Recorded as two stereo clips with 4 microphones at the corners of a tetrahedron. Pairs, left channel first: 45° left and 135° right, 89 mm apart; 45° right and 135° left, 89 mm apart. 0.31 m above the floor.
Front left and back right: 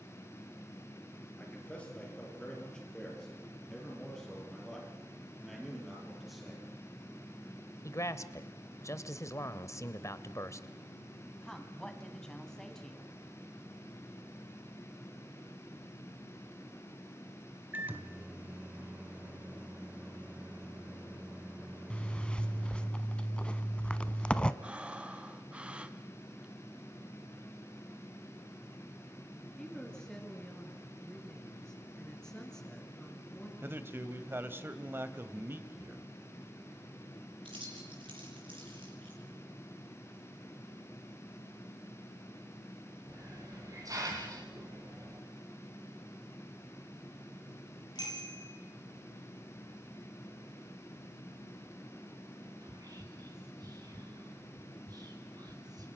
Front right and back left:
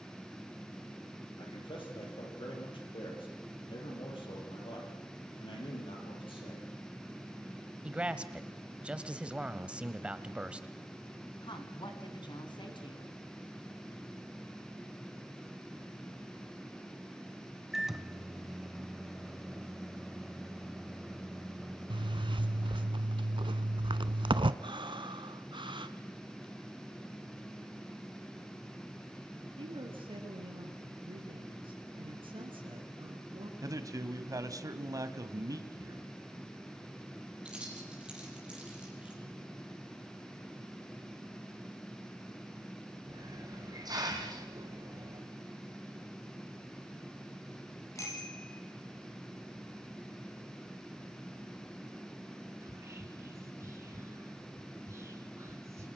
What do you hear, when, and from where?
1.4 s a man speaking: 30° right, 7.5 m; by 6.7 s 45° right, 8.5 m
7.8 s a man speaking: 65° left, 1.2 m
11.4 s a woman speaking: 35° right, 3 m
17.7 s a microwave: 145° right, 1.2 m
21.9 s a zipper: 125° left, 0.9 m
24.6 s breathing: 150° left, 1.1 m
29.6 s a woman speaking: 125° left, 5 m
33.6 s a man speaking: 165° left, 1.6 m
37.5 s keys jangling: 145° right, 6.5 m
43.1 s a hiss: 175° left, 4.5 m
48.0 s a bicycle bell: 5° left, 6 m
52.6 s whispering: 170° right, 3.5 m